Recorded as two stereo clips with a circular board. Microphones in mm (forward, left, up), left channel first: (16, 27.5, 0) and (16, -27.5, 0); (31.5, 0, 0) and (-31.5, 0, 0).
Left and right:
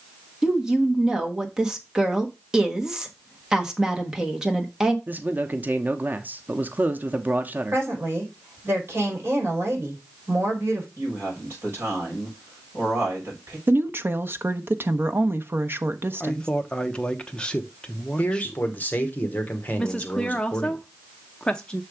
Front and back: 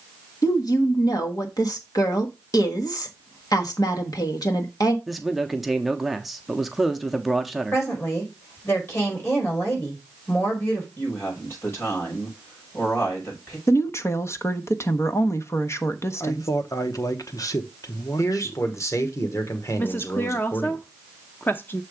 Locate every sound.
0.4 s a woman speaking: 10° right, 1.3 m
5.1 s a man speaking: 90° right, 0.7 m
7.7 s a woman speaking: 45° right, 4 m
11.0 s a woman speaking: 40° right, 5.5 m
13.7 s a woman speaking: 40° right, 0.8 m
16.2 s a man speaking: 20° left, 0.8 m
18.2 s a man speaking: 35° left, 1.2 m
19.8 s a woman speaking: 25° left, 0.6 m